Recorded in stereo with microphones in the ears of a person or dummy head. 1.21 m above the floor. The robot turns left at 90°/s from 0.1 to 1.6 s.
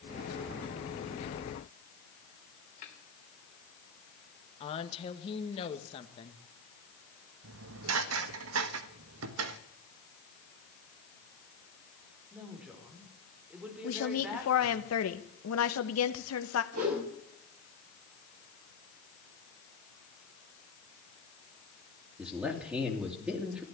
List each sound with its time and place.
2.8 s a snare drum: 40° left (ahead or behind), 3 m
4.6 s a woman speaking: 35° left (ahead or behind), 1.6 m
7.4 s dishes clattering: 80° right, 1.3 m
12.3 s a woman speaking: 10° right (ahead or behind), 3.5 m
13.8 s a woman speaking: 80° left, 1.3 m
16.7 s a whoosh: 85° right, 8.5 m
22.2 s a man speaking: 5° right (ahead or behind), 2.5 m